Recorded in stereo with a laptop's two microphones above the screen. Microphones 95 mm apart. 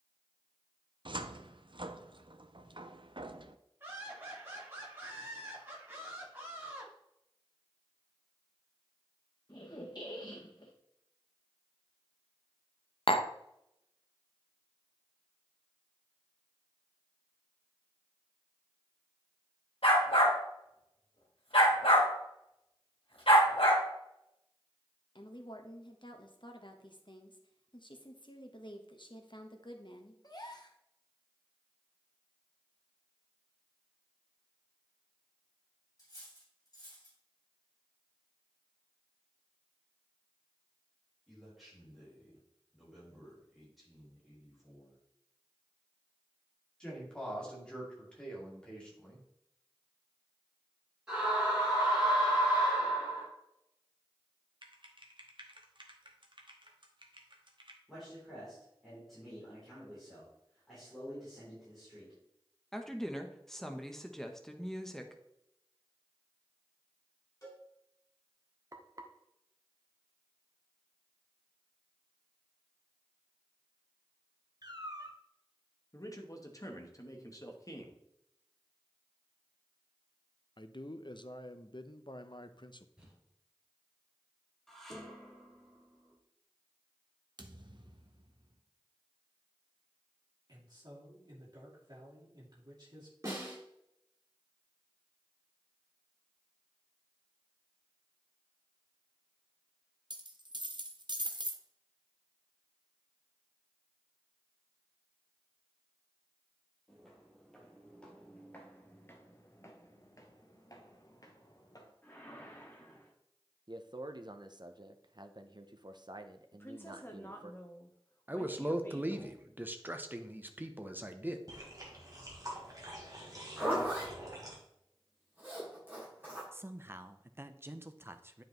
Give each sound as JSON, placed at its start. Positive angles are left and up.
{"t": 1.1, "sound": "a cupboard door", "side_deg": -60, "distance_m": 0.5}
{"t": 3.8, "sound": "laughter", "side_deg": -25, "distance_m": 2.5}
{"t": 9.5, "sound": "a squeak", "side_deg": 50, "distance_m": 2.0}
{"t": 13.1, "sound": "tapping", "side_deg": 65, "distance_m": 0.5}
{"t": 19.8, "sound": "a dog barking", "side_deg": 70, "distance_m": 2.0}
{"t": 25.1, "sound": "a woman speaking", "side_deg": 55, "distance_m": 1.2}
{"t": 30.2, "sound": "a gasp", "side_deg": 45, "distance_m": 1.0}
{"t": 36.0, "sound": "cutlery clinking", "side_deg": 40, "distance_m": 3.5}
{"t": 41.3, "sound": "a man speaking", "side_deg": 0, "distance_m": 4.5}
{"t": 46.8, "sound": "a man speaking", "side_deg": 10, "distance_m": 2.5}
{"t": 51.1, "sound": "a scream", "side_deg": -10, "distance_m": 4.5}
{"t": 54.6, "sound": "typing on a keyboard", "side_deg": -55, "distance_m": 1.1}
{"t": 57.9, "sound": "a man speaking", "side_deg": 0, "distance_m": 3.5}
{"t": 62.7, "sound": "a woman speaking", "side_deg": 5, "distance_m": 0.9}
{"t": 67.4, "sound": "a cowbell", "side_deg": 35, "distance_m": 4.0}
{"t": 68.7, "sound": "frying", "side_deg": -35, "distance_m": 1.0}
{"t": 74.6, "sound": "a cat meowing", "side_deg": -45, "distance_m": 1.0}
{"t": 75.9, "sound": "a man speaking", "side_deg": 35, "distance_m": 1.0}
{"t": 80.6, "sound": "a man speaking", "side_deg": 55, "distance_m": 0.6}
{"t": 83.0, "sound": "crumpling", "side_deg": -10, "distance_m": 2.5}
{"t": 84.7, "sound": "dishes clattering", "side_deg": 5, "distance_m": 1.1}
{"t": 87.4, "sound": "a thud", "side_deg": -50, "distance_m": 0.9}
{"t": 90.5, "sound": "a man speaking", "side_deg": -45, "distance_m": 2.5}
{"t": 93.2, "sound": "a snare drum", "side_deg": -35, "distance_m": 3.5}
{"t": 100.1, "sound": "a dropped coin", "side_deg": -50, "distance_m": 0.7}
{"t": 106.9, "sound": "footsteps", "side_deg": 0, "distance_m": 1.8}
{"t": 112.0, "sound": "a whoosh", "side_deg": 20, "distance_m": 1.1}
{"t": 113.7, "sound": "a man speaking", "side_deg": -50, "distance_m": 0.6}
{"t": 116.5, "sound": "a woman speaking", "side_deg": 25, "distance_m": 1.0}
{"t": 118.3, "sound": "a man speaking", "side_deg": -20, "distance_m": 0.6}
{"t": 121.5, "sound": "chewing", "side_deg": -40, "distance_m": 1.9}
{"t": 123.6, "sound": "a zipper", "side_deg": -20, "distance_m": 3.0}
{"t": 126.5, "sound": "a man speaking", "side_deg": -25, "distance_m": 0.6}